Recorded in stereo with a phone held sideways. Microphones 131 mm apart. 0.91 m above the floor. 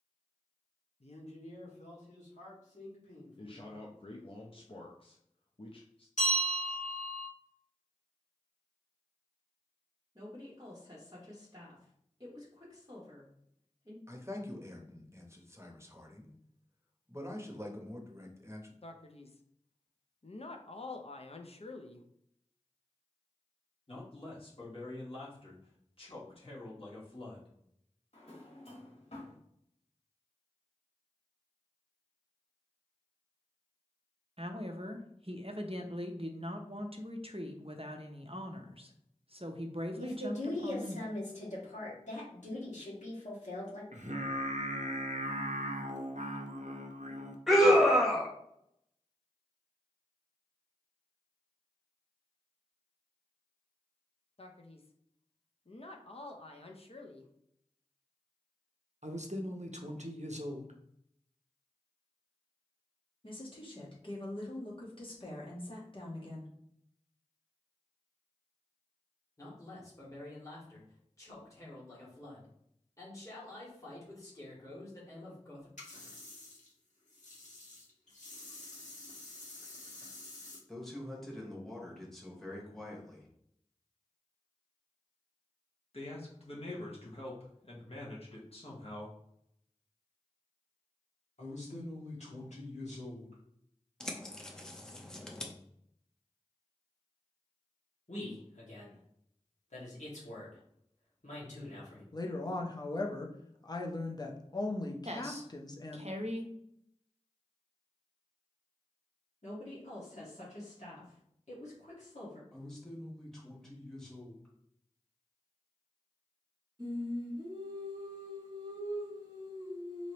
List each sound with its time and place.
1.0 s a man speaking: 55° left (ahead or behind), 0.8 m; by 3.8 s 80° left, 2.5 m
3.4 s a man speaking: 45° left (ahead or behind), 0.6 m
6.2 s a bell: 70° left (ahead or behind), 2.5 m
10.2 s a woman speaking: 30° right (ahead or behind), 1.0 m
14.1 s a man speaking: 20° right (ahead or behind), 0.7 m
18.8 s a man speaking: 55° left (ahead or behind), 0.5 m
23.9 s a man speaking: 50° left (ahead or behind), 1.4 m
28.1 s a drawer: 60° left (ahead or behind), 1.4 m
34.4 s a woman speaking: 50° right (ahead or behind), 0.5 m
40.0 s a woman speaking: 75° left (ahead or behind), 1.9 m
43.9 s singing: 80° right, 0.5 m
47.5 s a scream: centre (ahead or behind), 0.6 m
54.4 s a man speaking: 55° left (ahead or behind), 0.6 m
59.0 s a man speaking: 65° right (ahead or behind), 0.6 m
63.2 s a woman speaking: 45° left (ahead or behind), 1.2 m
69.4 s a man speaking: 25° left (ahead or behind), 1.7 m
75.8 s a running tap: 80° left, 1.2 m
80.7 s a man speaking: 5° left (ahead or behind), 1.2 m
85.9 s a man speaking: 50° left (ahead or behind), 1.4 m
91.4 s a man speaking: 65° left (ahead or behind), 1.9 m
94.0 s a bird: 5° left (ahead or behind), 0.6 m
98.1 s a man speaking: 70° left (ahead or behind), 1.8 m
102.1 s a woman speaking: 35° left (ahead or behind), 0.6 m
105.0 s a woman speaking: 60° right (ahead or behind), 0.7 m
109.4 s a woman speaking: 65° left (ahead or behind), 1.5 m
112.5 s a man speaking: 5° left (ahead or behind), 1.4 m
116.8 s singing: 35° right (ahead or behind), 1.1 m